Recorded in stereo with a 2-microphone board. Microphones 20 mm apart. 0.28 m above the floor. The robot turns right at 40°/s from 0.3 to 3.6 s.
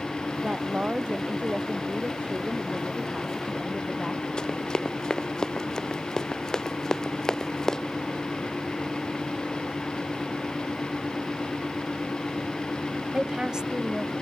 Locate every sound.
0.4 s a woman speaking: 135° right; by 4.3 s 10° right
4.4 s running footsteps: 45° left (ahead or behind); by 7.8 s 35° left (ahead or behind)
13.1 s a woman speaking: 40° right (ahead or behind)